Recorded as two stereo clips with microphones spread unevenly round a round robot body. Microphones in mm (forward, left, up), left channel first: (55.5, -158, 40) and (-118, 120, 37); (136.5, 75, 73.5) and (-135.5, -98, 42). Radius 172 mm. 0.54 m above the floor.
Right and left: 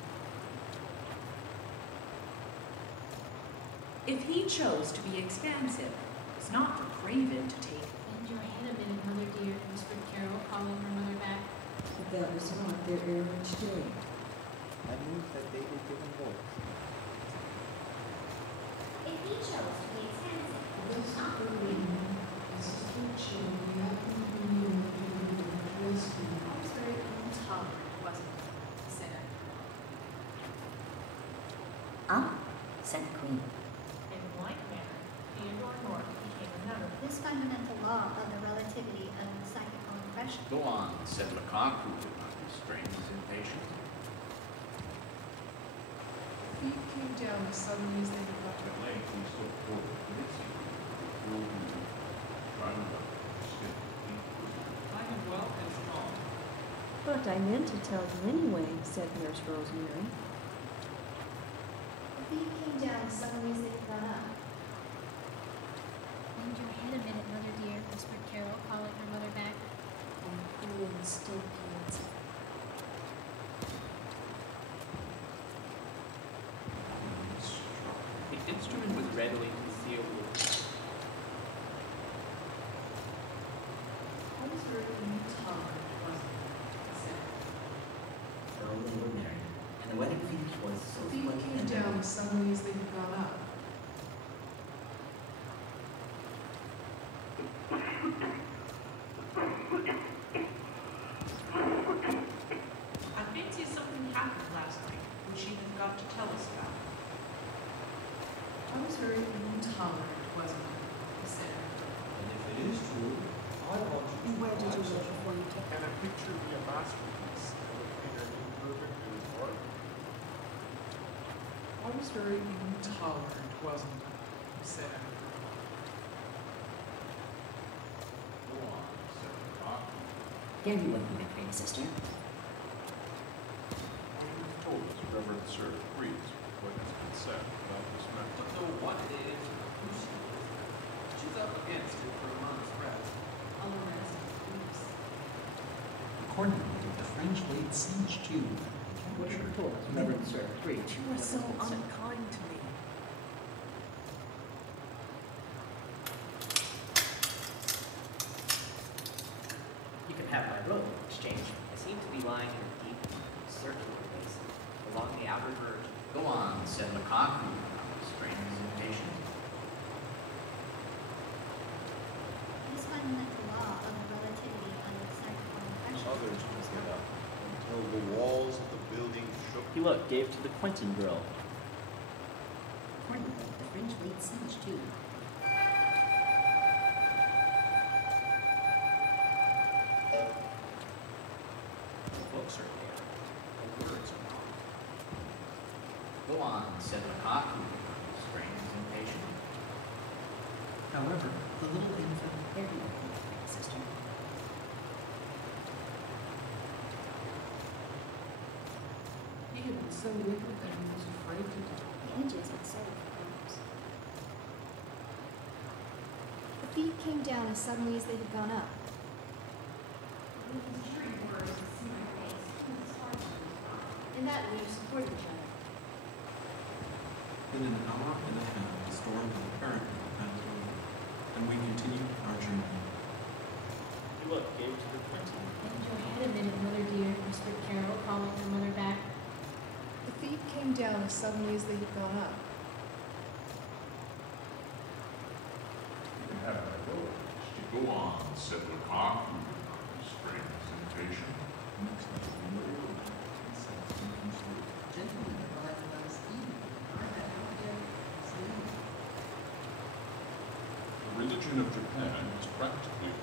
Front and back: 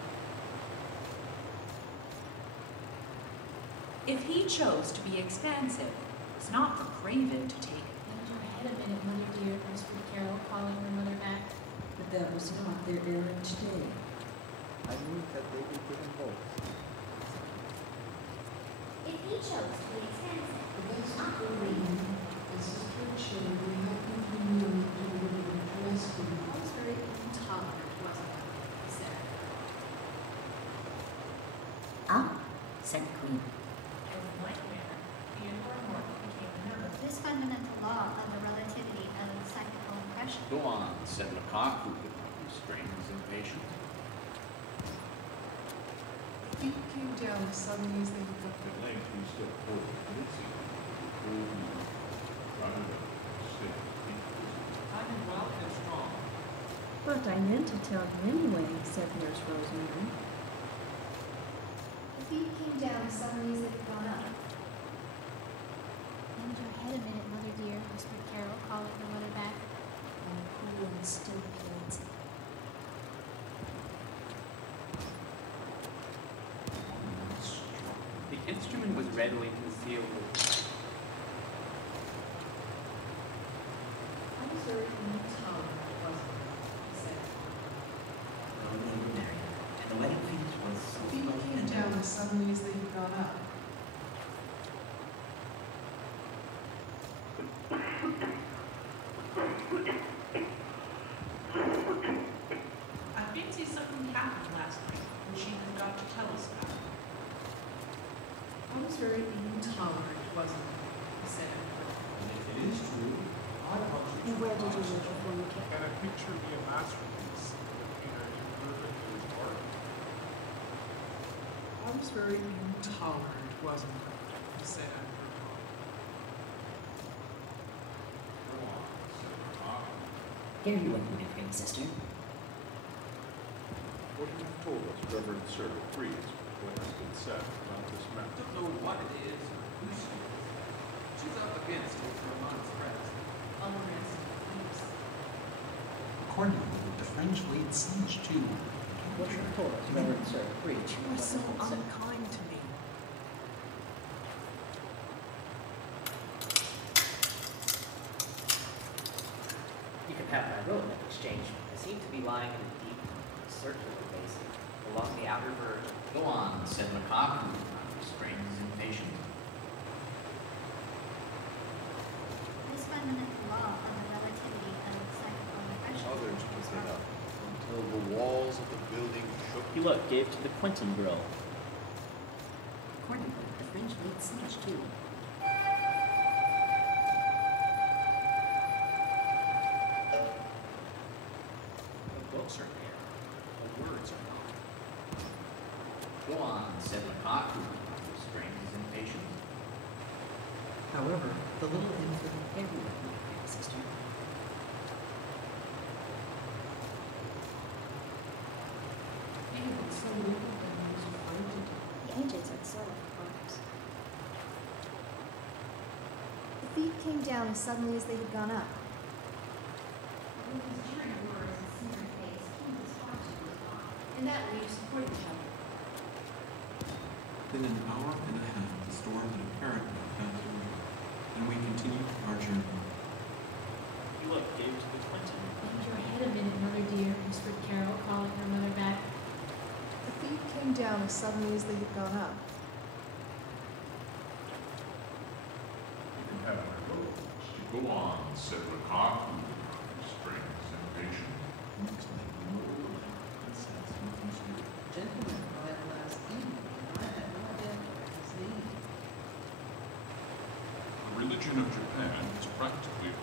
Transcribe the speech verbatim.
If he chose to be expansive, it was not for Craven to take. Lend your head a minute, Mother dear, whispered Carol, calling her mother back. But that was not their errand today. I moved that they would give him both. If he chose to be expansive, it was not for Craven. As his third child, we happened to be new to the rescue. It was very intolerant, wasn't it? He said. Ah, said the Queen. This fundamental law of the relativity of psychical impression. Go on, said Lecoq, who could not restrain his impatience. The feet came down as suddenly as they had got at length we stepped forward, but it seemed to be round up and still. I can go out as long. But I meant to tell you anyway, said Nurse Rosemary. The feet came down as suddenly as they had gone up. Lend your head a minute, Mother dear, whispered Carol, calling her mother back. I'm cool and still kids. The instrument was readily concealed with. I was very intolerant, wasn't it? He said. So they were married, and the wedding feast was so feet came down as suddenly as they had gone up. Very intolerant, wasn't it? He said. And if it is true, I want to do where did you live before you took and a picture be a masterpiece that would paint her imperfect to his art. I was very intolerant, wasn't it? He said. Go on, said Lecoq. Get you with my pretty sister. What you have told us, Reverend Sir, agrees with what has been said about this matter. I don't know what it is or who she is. She's up against it for among his friends. All the rest groups. Accordingly, the French laid siege to what you told us, Reverend Sir, agrees. You were so unkind to me. You can have my robe in exchange. It seemed to be lying in a deep, circular basin along the outer verge. Go on, said Lecoq, who could not restrain his impatience. This fundamental law of the relativity of psychical impression. Others took it up until the walls of the building shook. He looked, gave to the Quentin grill. Accordingly, the French laid siege too. The books are there. The words are not. Go on, said Lecoq, who restrained his impatience. However, the little infant everywhere, my sister. He had been so little that he was afraid to do. The edges are so arms. The feet came down as suddenly as they had gone up. With his cheering words and sneering face, he was hard to respond. In that way, you support each other. In an hour and a half, the storm had apparently passed over, and we continued our journey. Look, gave to the Quentin. Lend your head a minute, Mother dear, whispered Carol, calling her mother back. The feet came down as suddenly as they had gone up. You can have my robe. Go on, said Lecoq, who did not restrain his impatience. Gentlemen arrived last evening. I had no idea what his name. The religion of Japan is practically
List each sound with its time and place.
4.1 s a woman speaking: straight ahead, 1.2 m
8.1 s a woman speaking: 80° right, 1.4 m
12.0 s a woman speaking: 10° left, 3 m
14.9 s a man speaking: 95° right, 0.6 m
19.1 s a woman speaking: 50° right, 3 m
20.8 s a woman speaking: 50° right, 4 m
26.4 s a woman speaking: 40° right, 4 m
32.1 s a woman speaking: 50° left, 0.9 m
34.1 s a woman speaking: 15° right, 4.5 m
37.0 s a woman speaking: 5° right, 1.8 m
40.5 s a man speaking: 35° right, 1.4 m
46.4 s a woman speaking: 110° right, 1.3 m
48.6 s a man speaking: 30° right, 1.7 m
54.9 s a man speaking: 10° left, 1.9 m
57.0 s a woman speaking: 150° right, 0.7 m
62.2 s a woman speaking: 80° right, 2 m
66.4 s a woman speaking: 50° right, 0.7 m
70.2 s a woman speaking: 65° left, 0.9 m
76.8 s a man speaking: 80° right, 3 m
78.3 s a man speaking: 65° right, 1.5 m
80.3 s a camera shutter: 5° left, 0.7 m
84.3 s a woman speaking: 35° right, 2.5 m
88.6 s a man speaking: straight ahead, 2.0 m
90.9 s a woman speaking: 10° right, 4.5 m
97.4 s a cough: 70° right, 1.8 m
103.1 s a woman speaking: 80° right, 4 m
108.7 s a woman speaking: 30° right, 1.9 m
112.1 s a man speaking: 5° right, 1.9 m
114.2 s a woman speaking: 135° left, 1.0 m
115.7 s a man speaking: 20° left, 1.3 m
121.8 s a woman speaking: 20° left, 1.6 m
128.5 s a man speaking: 5° left, 2 m
130.6 s a woman speaking: 25° right, 1.2 m
134.2 s a man speaking: 55° right, 1.2 m
138.4 s a woman speaking: 90° right, 2 m
143.6 s a woman speaking: 20° right, 4 m
146.2 s a man speaking: 15° left, 1.4 m
149.2 s a man speaking: 95° right, 0.9 m
150.8 s a woman speaking: 25° left, 0.8 m
156.1 s a crack: 30° left, 1.0 m
160.1 s a man speaking: 95° right, 3 m
161.7 s a man speaking: 60° right, 1.9 m
166.1 s a man speaking: 10° right, 2.5 m
172.7 s a woman speaking: 15° right, 1.7 m
176.0 s a man speaking: 45° right, 1.5 m
179.8 s a man speaking: 15° left, 0.6 m
182.9 s a man speaking: 15° right, 1.1 m
185.4 s a flute: 65° right, 2 m
190.1 s a cowbell: 15° right, 1.0 m
192.1 s a man speaking: 20° right, 1.1 m
196.3 s a man speaking: 40° right, 1.6 m
200.9 s a man speaking: 105° right, 1.6 m
202.5 s a woman speaking: 140° right, 1.0 m
209.5 s a woman speaking: 20° left, 1.7 m
212.0 s a woman speaking: 130° left, 0.9 m
216.6 s a woman speaking: 160° left, 0.6 m
220.4 s a woman speaking: 85° right, 3.5 m
224.1 s a woman speaking: 90° right, 1.5 m
227.5 s a man speaking: 100° right, 1.7 m
234.2 s a man speaking: straight ahead, 1.4 m
235.6 s a woman speaking: 45° left, 1.2 m
240.1 s a woman speaking: 155° left, 0.7 m
246.1 s a man speaking: 15° right, 2.5 m
247.7 s a man speaking: 80° right, 4 m
251.8 s a man speaking: 5° left, 1.5 m
254.8 s a woman speaking: 90° right, 5 m
261.1 s a man speaking: 15° left, 1.1 m